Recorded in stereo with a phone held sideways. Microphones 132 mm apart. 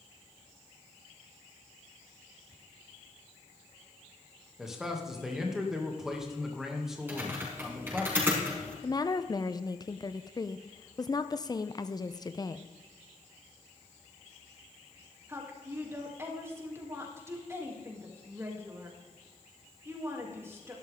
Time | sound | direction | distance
4.6 | a man speaking | 5° right (ahead or behind) | 2 m
7.1 | typing on a keyboard | 15° right (ahead or behind) | 5 m
8.8 | a woman speaking | 30° left (ahead or behind) | 0.5 m
15.3 | a woman speaking | 20° right (ahead or behind) | 2.5 m